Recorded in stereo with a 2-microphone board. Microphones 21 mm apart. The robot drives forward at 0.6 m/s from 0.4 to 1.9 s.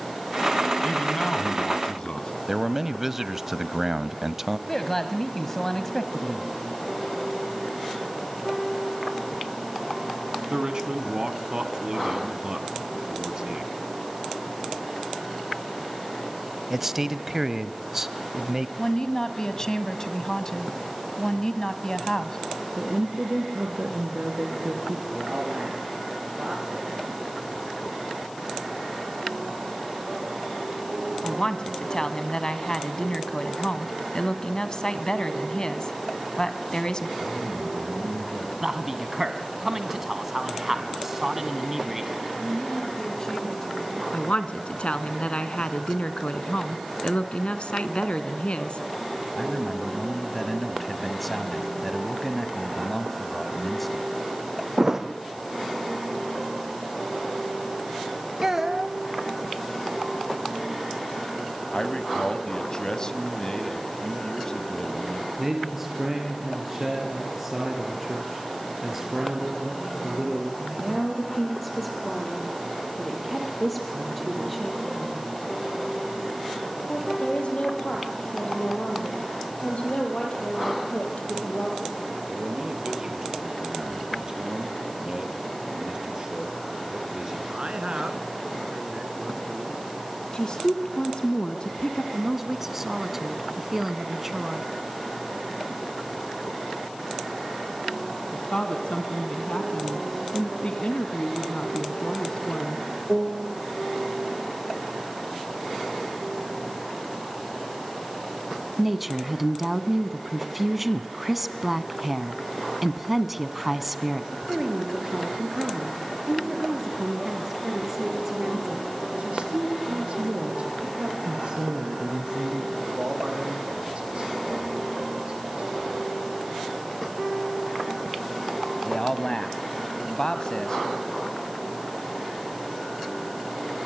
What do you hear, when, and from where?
0.8 s a man speaking: 45° left (ahead or behind), 2.5 m; by 2.3 s 40° left (ahead or behind), 2.5 m
2.5 s a man speaking: 20° right (ahead or behind), 0.9 m
4.7 s a man speaking: 15° left (ahead or behind), 1.8 m
10.5 s a man speaking: 40° right (ahead or behind), 2.5 m
16.7 s a man speaking: 20° right (ahead or behind), 1.0 m
18.8 s a woman speaking: 25° left (ahead or behind), 1.7 m
22.8 s a woman speaking: 70° right (ahead or behind), 3.5 m
25.1 s a man speaking: 55° right (ahead or behind), 5 m
31.2 s a woman speaking: 35° left (ahead or behind), 1.9 m
37.2 s a man speaking: 75° right (ahead or behind), 5.5 m
38.6 s a man speaking: 20° right (ahead or behind), 1.8 m
42.4 s a woman speaking: 25° left (ahead or behind), 5 m
44.1 s a woman speaking: 65° left (ahead or behind), 2.0 m
49.3 s a man speaking: 5° left (ahead or behind), 2.0 m
54.8 s a thud: 25° right (ahead or behind), 3 m
58.4 s a child speaking: 20° right (ahead or behind), 0.6 m
61.7 s a man speaking: 30° left (ahead or behind), 1.9 m
65.4 s a man speaking: 15° right (ahead or behind), 5 m
70.6 s a woman speaking: 5° left (ahead or behind), 8.5 m
76.9 s a woman speaking: 60° left (ahead or behind), 7 m
82.3 s a man speaking: 30° right (ahead or behind), 6 m
87.5 s a man speaking: 50° right (ahead or behind), 3 m
90.3 s a woman speaking: 40° left (ahead or behind), 2.0 m
92.1 s a woman speaking: 15° right (ahead or behind), 1.6 m
98.3 s a woman speaking: 55° left (ahead or behind), 2.5 m
103.1 s a piano: 5° left (ahead or behind), 3 m
108.8 s a woman speaking: 10° right (ahead or behind), 1.6 m
114.3 s a woman speaking: 20° right (ahead or behind), 4.5 m
119.2 s a woman speaking: 65° right (ahead or behind), 8.5 m
121.2 s a woman speaking: 60° right (ahead or behind), 3.5 m
122.9 s a man speaking: 55° right (ahead or behind), 9.5 m
128.8 s a man speaking: 35° left (ahead or behind), 1.4 m